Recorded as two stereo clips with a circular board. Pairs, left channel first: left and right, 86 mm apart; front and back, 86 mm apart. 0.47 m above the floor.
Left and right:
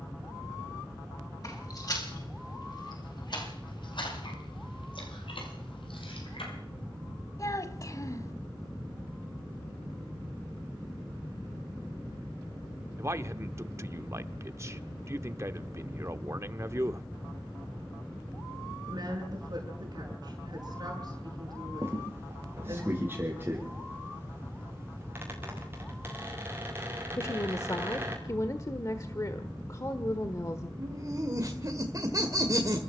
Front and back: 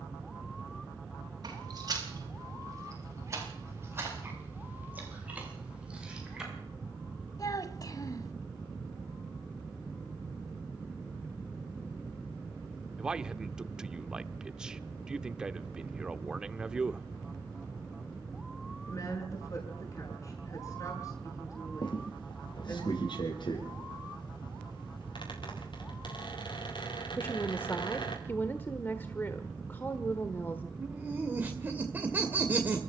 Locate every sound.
1.4 s footsteps: 140° left, 8.5 m; by 6.5 s 100° left, 9 m
7.4 s a child speaking: 45° left, 1.7 m
13.0 s a man speaking: 105° right, 0.8 m
18.9 s a woman speaking: 50° right, 6 m
21.8 s a squeak: 20° right, 6 m
27.2 s a woman speaking: 55° left, 1.2 m
30.8 s laughter: 120° right, 1.9 m